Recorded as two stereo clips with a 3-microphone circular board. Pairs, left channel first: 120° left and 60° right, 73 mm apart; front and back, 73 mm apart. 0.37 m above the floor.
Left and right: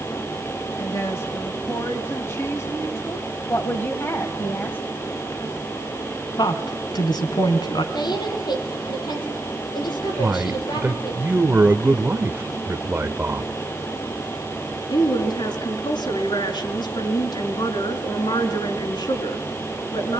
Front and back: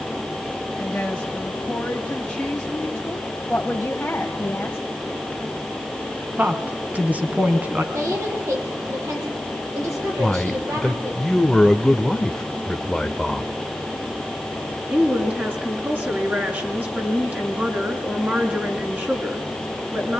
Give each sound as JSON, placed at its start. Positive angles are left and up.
{"t": 0.8, "sound": "a woman speaking", "azimuth_deg": 80, "distance_m": 3.0}
{"t": 3.5, "sound": "a woman speaking", "azimuth_deg": 70, "distance_m": 2.5}
{"t": 6.4, "sound": "a woman speaking", "azimuth_deg": 110, "distance_m": 3.5}
{"t": 7.9, "sound": "a woman speaking", "azimuth_deg": 130, "distance_m": 10.0}
{"t": 10.2, "sound": "a man speaking", "azimuth_deg": -80, "distance_m": 1.1}
{"t": 14.9, "sound": "a woman speaking", "azimuth_deg": 110, "distance_m": 6.0}